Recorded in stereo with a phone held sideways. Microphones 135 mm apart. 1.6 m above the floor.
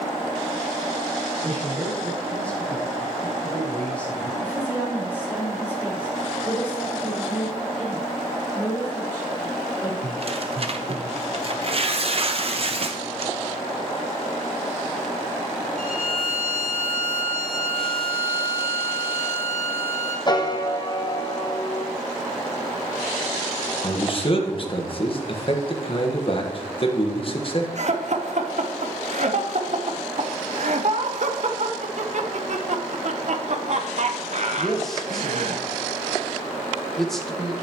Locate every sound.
1.4 s a man speaking: 10° left (ahead or behind), 5 m
4.4 s a woman speaking: 15° left (ahead or behind), 5.5 m
10.0 s tearing paper: 45° right (ahead or behind), 0.9 m
15.8 s a violin: 50° right (ahead or behind), 1.1 m
20.3 s a piano: 30° left (ahead or behind), 1.0 m
23.8 s a man speaking: 40° left (ahead or behind), 1.4 m
27.8 s laughter: 60° right (ahead or behind), 1.0 m
34.6 s a man speaking: 5° left (ahead or behind), 1.2 m